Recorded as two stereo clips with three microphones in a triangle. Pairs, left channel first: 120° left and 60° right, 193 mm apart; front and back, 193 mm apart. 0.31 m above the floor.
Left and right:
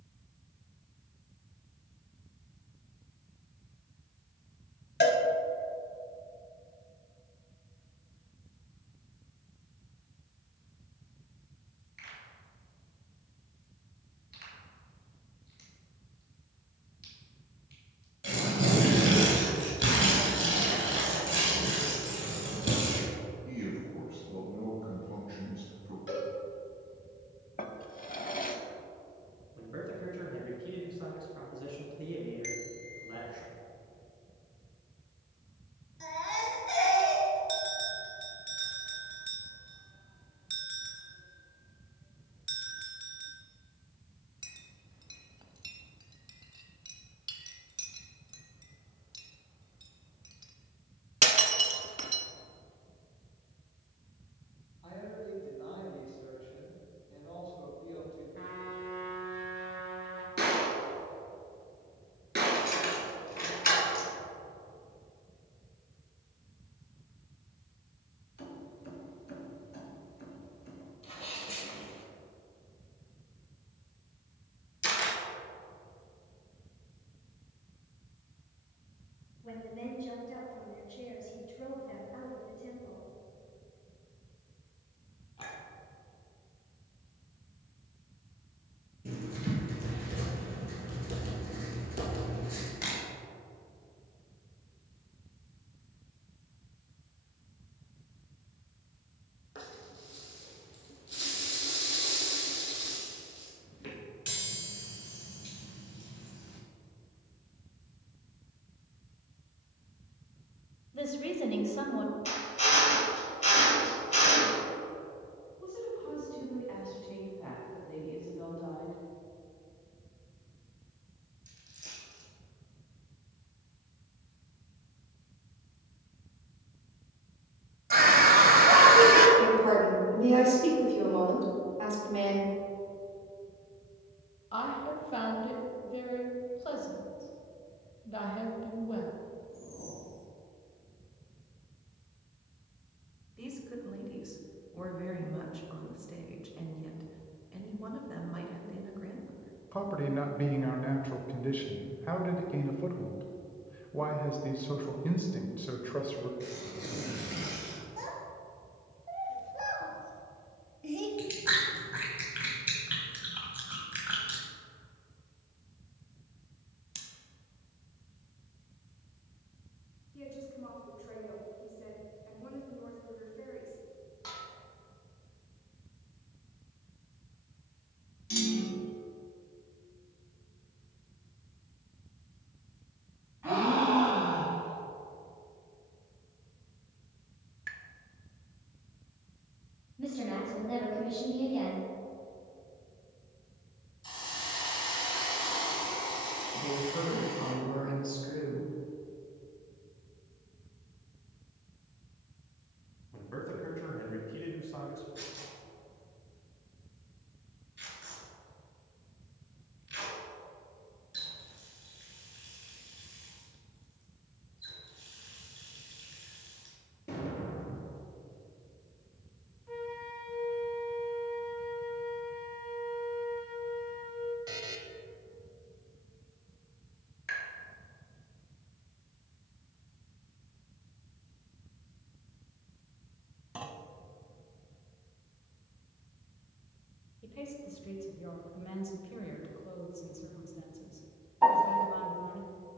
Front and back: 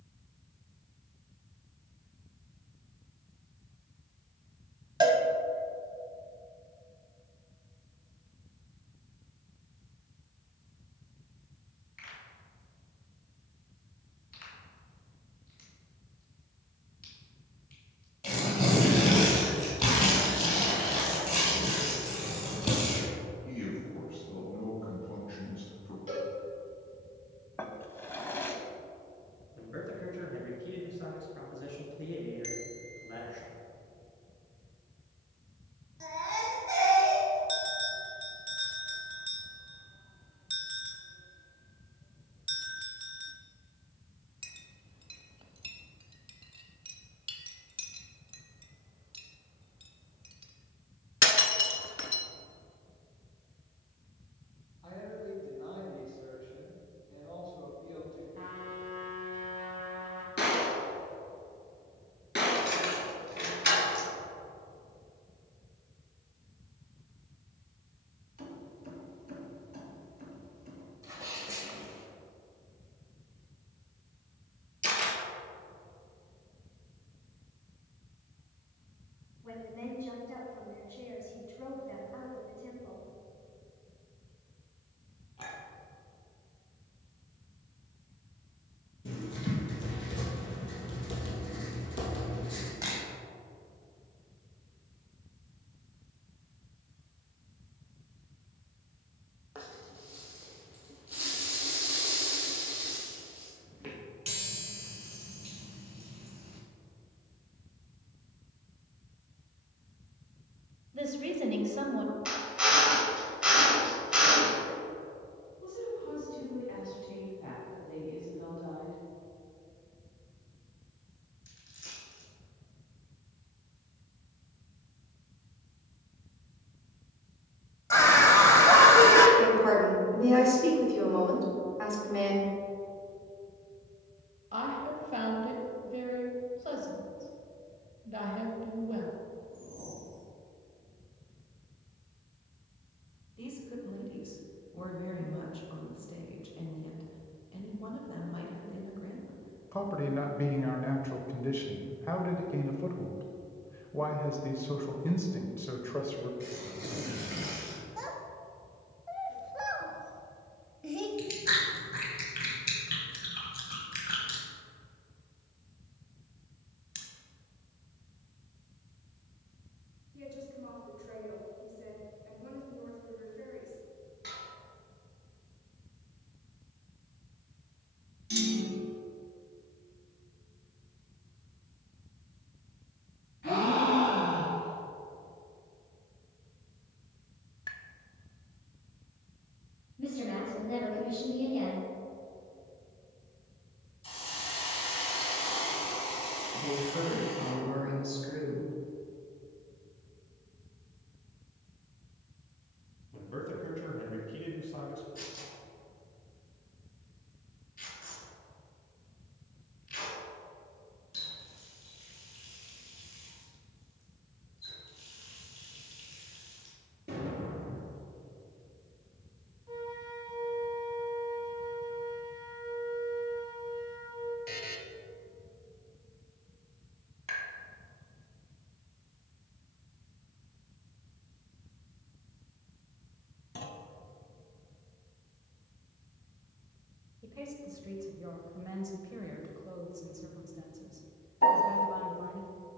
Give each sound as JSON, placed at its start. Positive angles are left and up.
{"t": 5.0, "sound": "a cowbell", "azimuth_deg": 115, "distance_m": 1.0}
{"t": 12.0, "sound": "a pop", "azimuth_deg": -35, "distance_m": 3.0}
{"t": 18.2, "sound": "tearing paper", "azimuth_deg": -55, "distance_m": 3.0}
{"t": 23.4, "sound": "a man speaking", "azimuth_deg": -30, "distance_m": 3.0}
{"t": 26.1, "sound": "a cowbell", "azimuth_deg": 130, "distance_m": 2.5}
{"t": 27.6, "sound": "a drawer", "azimuth_deg": 75, "distance_m": 0.6}
{"t": 29.6, "sound": "a man speaking", "azimuth_deg": 5, "distance_m": 3.0}
{"t": 32.4, "sound": "a bell", "azimuth_deg": 125, "distance_m": 0.6}
{"t": 36.0, "sound": "a baby crying", "azimuth_deg": 105, "distance_m": 2.0}
{"t": 37.5, "sound": "a bell", "azimuth_deg": -65, "distance_m": 1.5}
{"t": 44.4, "sound": "a clink", "azimuth_deg": -120, "distance_m": 0.9}
{"t": 51.2, "sound": "breaking glass", "azimuth_deg": -5, "distance_m": 0.8}
{"t": 54.8, "sound": "a man speaking", "azimuth_deg": 65, "distance_m": 3.0}
{"t": 58.4, "sound": "a trumpet", "azimuth_deg": 140, "distance_m": 1.5}
{"t": 60.4, "sound": "a gunshot", "azimuth_deg": -30, "distance_m": 1.6}
{"t": 62.5, "sound": "keys jangling", "azimuth_deg": 155, "distance_m": 2.5}
{"t": 68.4, "sound": "keys jangling", "azimuth_deg": 140, "distance_m": 2.0}
{"t": 71.0, "sound": "a sneeze", "azimuth_deg": 125, "distance_m": 1.8}
{"t": 74.8, "sound": "a camera shutter", "azimuth_deg": 130, "distance_m": 1.8}
{"t": 79.4, "sound": "a woman speaking", "azimuth_deg": 75, "distance_m": 3.0}
{"t": 85.4, "sound": "a clink", "azimuth_deg": 60, "distance_m": 2.0}
{"t": 89.0, "sound": "writing", "azimuth_deg": -20, "distance_m": 3.0}
{"t": 92.8, "sound": "a camera shutter", "azimuth_deg": 110, "distance_m": 2.0}
{"t": 99.5, "sound": "a rattle", "azimuth_deg": 100, "distance_m": 2.5}
{"t": 104.3, "sound": "a chime", "azimuth_deg": 125, "distance_m": 1.5}
{"t": 110.9, "sound": "a woman speaking", "azimuth_deg": 155, "distance_m": 1.1}
{"t": 112.2, "sound": "a drill", "azimuth_deg": 100, "distance_m": 1.8}
{"t": 115.6, "sound": "a woman speaking", "azimuth_deg": 40, "distance_m": 3.0}
{"t": 121.5, "sound": "a dropped coin", "azimuth_deg": -10, "distance_m": 2.0}
{"t": 127.9, "sound": "a scream", "azimuth_deg": -70, "distance_m": 1.4}
{"t": 129.4, "sound": "a woman speaking", "azimuth_deg": -90, "distance_m": 1.6}
{"t": 134.5, "sound": "a woman speaking", "azimuth_deg": 160, "distance_m": 1.5}
{"t": 139.5, "sound": "a whoosh", "azimuth_deg": 140, "distance_m": 2.5}
{"t": 143.4, "sound": "a woman speaking", "azimuth_deg": 25, "distance_m": 1.7}
{"t": 149.7, "sound": "a man speaking", "azimuth_deg": 55, "distance_m": 1.1}
{"t": 156.4, "sound": "tearing paper", "azimuth_deg": 145, "distance_m": 2.5}
{"t": 158.0, "sound": "a child speaking", "azimuth_deg": -95, "distance_m": 1.0}
{"t": 161.2, "sound": "chewing", "azimuth_deg": 20, "distance_m": 1.8}
{"t": 166.9, "sound": "scissors", "azimuth_deg": -5, "distance_m": 1.3}
{"t": 170.1, "sound": "a woman speaking", "azimuth_deg": 165, "distance_m": 2.0}
{"t": 174.2, "sound": "dishes clattering", "azimuth_deg": -175, "distance_m": 2.0}
{"t": 178.3, "sound": "a clunk", "azimuth_deg": 155, "distance_m": 0.8}
{"t": 183.4, "sound": "a gasp", "azimuth_deg": 15, "distance_m": 2.5}
{"t": 187.7, "sound": "tapping", "azimuth_deg": -70, "distance_m": 0.7}
{"t": 190.0, "sound": "a woman speaking", "azimuth_deg": 30, "distance_m": 2.5}
{"t": 194.0, "sound": "a hiss", "azimuth_deg": 55, "distance_m": 1.9}
{"t": 196.5, "sound": "a woman speaking", "azimuth_deg": 160, "distance_m": 3.0}
{"t": 203.1, "sound": "a man speaking", "azimuth_deg": 45, "distance_m": 2.0}
{"t": 205.2, "sound": "tearing paper", "azimuth_deg": -40, "distance_m": 2.5}
{"t": 211.1, "sound": "a running tap", "azimuth_deg": -55, "distance_m": 3.0}
{"t": 217.1, "sound": "an explosion", "azimuth_deg": 150, "distance_m": 2.5}
{"t": 219.7, "sound": "a flute", "azimuth_deg": -165, "distance_m": 0.9}
{"t": 224.5, "sound": "a buzzer", "azimuth_deg": 5, "distance_m": 0.9}
{"t": 227.3, "sound": "tapping", "azimuth_deg": 130, "distance_m": 1.3}
{"t": 233.6, "sound": "a clunk", "azimuth_deg": 25, "distance_m": 0.7}
{"t": 237.2, "sound": "a woman speaking", "azimuth_deg": 125, "distance_m": 1.3}
{"t": 241.4, "sound": "a piano", "azimuth_deg": 25, "distance_m": 1.0}